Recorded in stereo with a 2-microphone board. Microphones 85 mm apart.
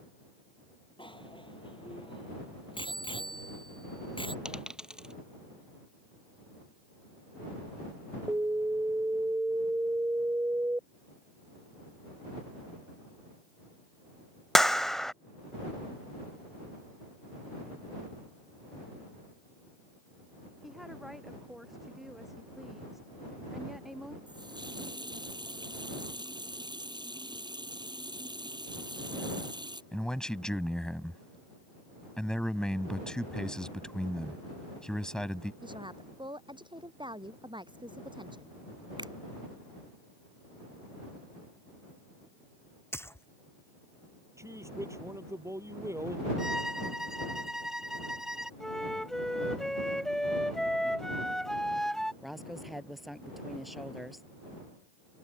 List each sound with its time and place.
1.0 s a bicycle bell: 80° left
4.5 s a dropped coin: 10° right (ahead or behind)
8.3 s an alarm: 30° right (ahead or behind)
14.6 s a clap: 5° left (ahead or behind)
20.6 s a woman speaking: centre (ahead or behind)
24.3 s a running tap: 60° right (ahead or behind)
29.9 s a man speaking: 10° left (ahead or behind)
35.6 s a woman speaking: 65° right (ahead or behind)
39.0 s a finger snap: 65° right (ahead or behind)
42.9 s a splash: 30° left (ahead or behind)
44.4 s a man speaking: 35° right (ahead or behind)
46.4 s a violin: 5° right (ahead or behind)
48.6 s a flute: 5° left (ahead or behind)
52.2 s a woman speaking: centre (ahead or behind)